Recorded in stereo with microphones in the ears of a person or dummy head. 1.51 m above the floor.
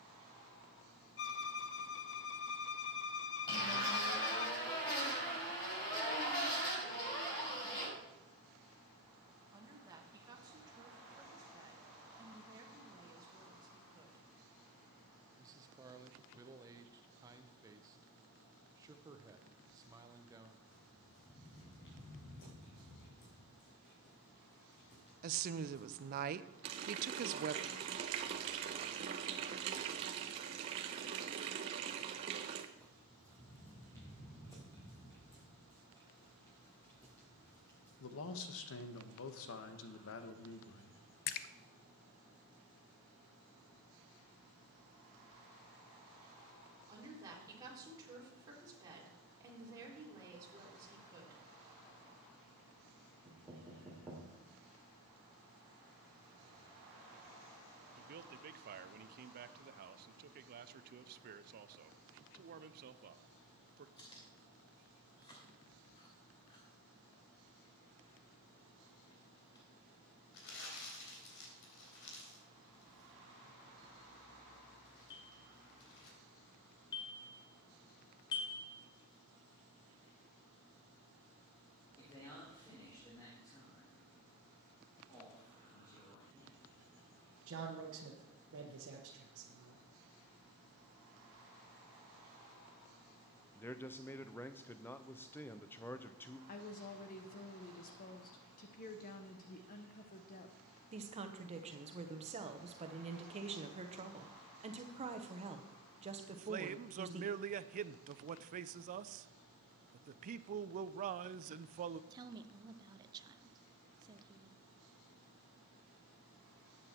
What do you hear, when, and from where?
1.2 s a violin: 55° left (ahead or behind), 0.6 m
3.5 s a zipper: 25° left (ahead or behind), 6.5 m
9.5 s a woman speaking: 20° right (ahead or behind), 1.5 m
15.4 s a man speaking: 20° right (ahead or behind), 0.8 m
20.6 s footsteps: 65° left (ahead or behind), 5 m; by 26.2 s 35° left (ahead or behind), 5.5 m
25.2 s a woman speaking: 50° right (ahead or behind), 0.6 m
26.6 s a running tap: 20° right (ahead or behind), 0.6 m
32.8 s footsteps: 10° left (ahead or behind), 2.5 m; by 37.9 s 15° left (ahead or behind), 7 m
38.0 s a man speaking: 75° left (ahead or behind), 1.3 m
41.3 s a splash: 45° left (ahead or behind), 0.6 m
46.9 s a woman speaking: 20° right (ahead or behind), 4 m
53.2 s knocking: 5° right (ahead or behind), 3.5 m
58.0 s a man speaking: 55° right (ahead or behind), 0.8 m
64.0 s chewing: 25° left (ahead or behind), 2.5 m
70.3 s crumpling: 70° left (ahead or behind), 3.5 m
75.1 s a bell: 25° left (ahead or behind), 1.3 m
82.0 s a man speaking: 20° left (ahead or behind), 3.5 m
87.5 s a man speaking: 75° right (ahead or behind), 1.4 m
93.5 s a man speaking: 10° left (ahead or behind), 0.6 m
96.5 s a woman speaking: 45° left (ahead or behind), 0.9 m
100.9 s a woman speaking: 30° right (ahead or behind), 1.2 m
106.3 s a man speaking: 40° right (ahead or behind), 0.5 m
112.1 s a woman speaking: 25° right (ahead or behind), 0.8 m